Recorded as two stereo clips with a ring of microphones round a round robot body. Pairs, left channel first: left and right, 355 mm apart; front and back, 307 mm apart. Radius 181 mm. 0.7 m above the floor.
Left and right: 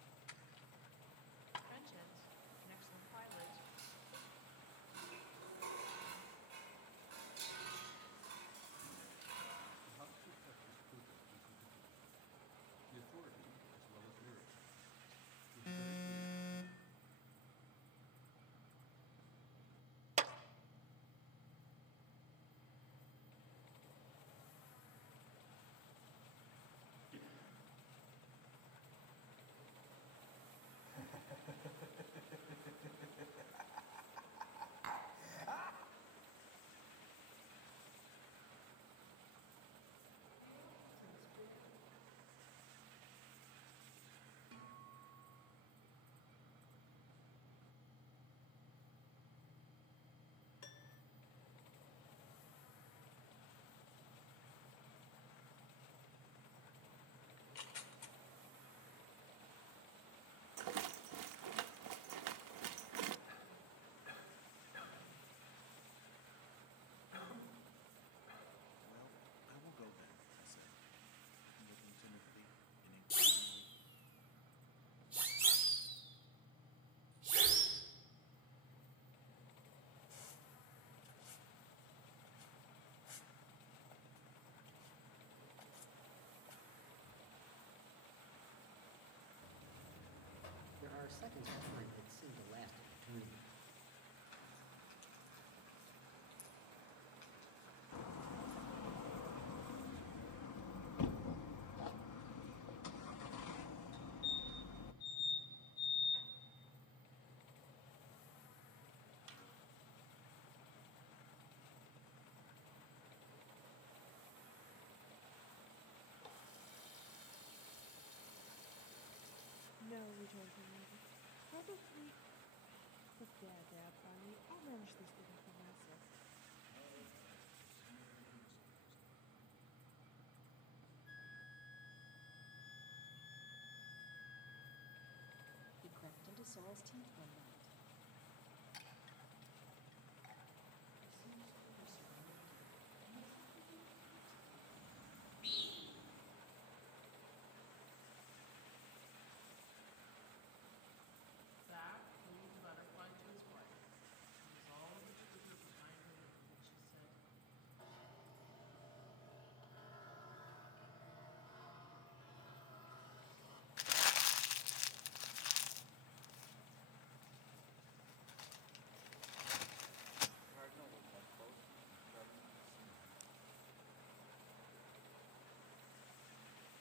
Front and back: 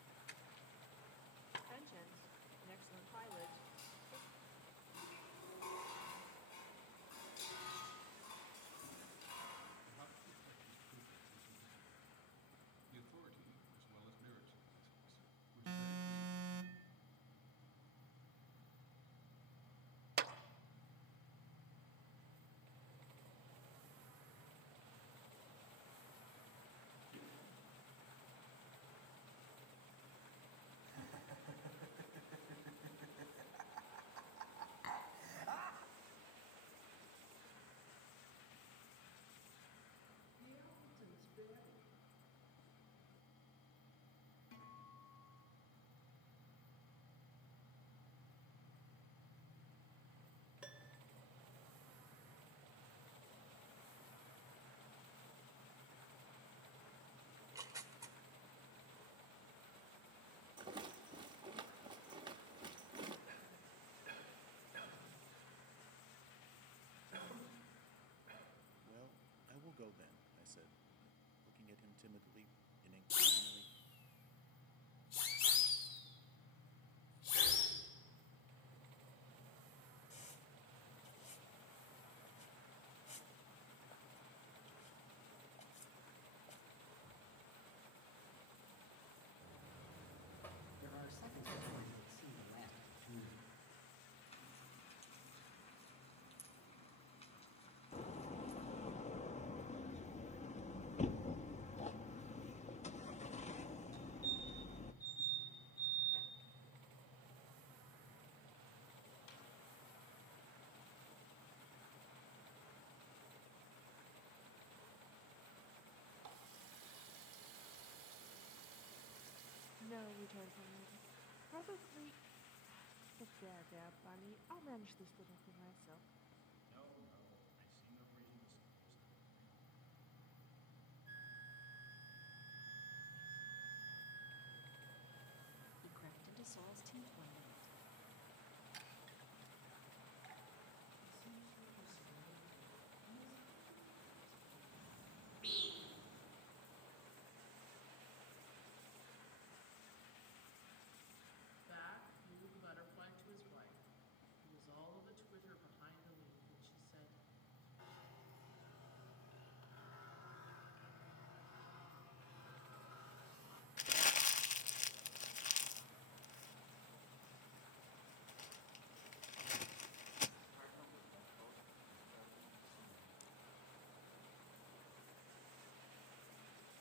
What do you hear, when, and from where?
0.3 s crushing: 55° left, 1.8 m
1.7 s a woman speaking: 85° left, 2 m
3.3 s dishes clattering: 30° right, 5 m
9.9 s a man speaking: 170° left, 1.6 m
15.7 s an alarm: 150° left, 0.7 m
20.2 s a clap: 150° right, 0.6 m
27.1 s a cough: straight ahead, 8.5 m
30.9 s laughter: 160° left, 2 m
34.8 s tapping: 45° right, 3.5 m
40.4 s a woman speaking: 50° left, 7 m
44.5 s a guitar: 15° right, 6 m
50.6 s a piano: 95° left, 1.1 m
57.4 s tearing paper: 100° left, 1.5 m
60.6 s a rattle: 105° right, 0.7 m
63.3 s a cough: 115° left, 4.5 m
68.8 s a man speaking: 120° left, 0.7 m
73.1 s a siren: 25° left, 2 m; by 77.8 s 25° right, 4 m
80.1 s a squeak: 70° left, 1.6 m
87.0 s a whoosh: 70° left, 7 m
89.4 s a buzzer: 85° left, 3 m
90.8 s a man speaking: 35° right, 1.8 m
94.3 s frying: 70° left, 4.5 m
97.9 s a door slam: 65° left, 0.8 m
103.9 s a fire alarm: 80° left, 3.5 m
109.3 s a snare drum: 35° right, 5 m
116.2 s a running tap: 160° left, 1.3 m
119.8 s a woman speaking: 80° left, 0.6 m
126.7 s a man speaking: 150° left, 4 m
131.1 s a flute: 140° left, 1.1 m
135.8 s a woman speaking: 15° left, 1.3 m
138.7 s a chime: 125° left, 2.5 m
141.0 s a woman speaking: 5° right, 9 m
144.7 s a bird: 85° left, 5.5 m
151.7 s a woman speaking: 45° left, 4 m
157.8 s a zipper: 15° left, 1.9 m
163.8 s crumpling: 70° left, 0.6 m
170.4 s a man speaking: 10° right, 3 m
173.2 s a pop: 45° right, 3.5 m